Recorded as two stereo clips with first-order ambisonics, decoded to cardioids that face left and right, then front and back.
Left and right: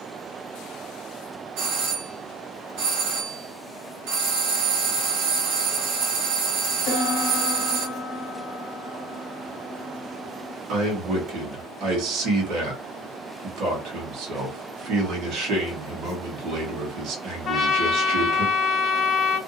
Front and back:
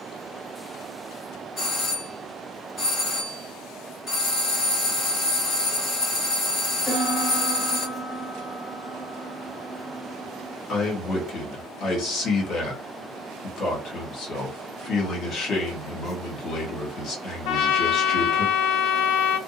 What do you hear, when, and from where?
1.6 s a doorbell: 70° right, 1.6 m
6.9 s a piano: 95° left, 1.1 m
10.7 s a man speaking: 50° right, 1.5 m
17.4 s a trumpet: 25° left, 0.5 m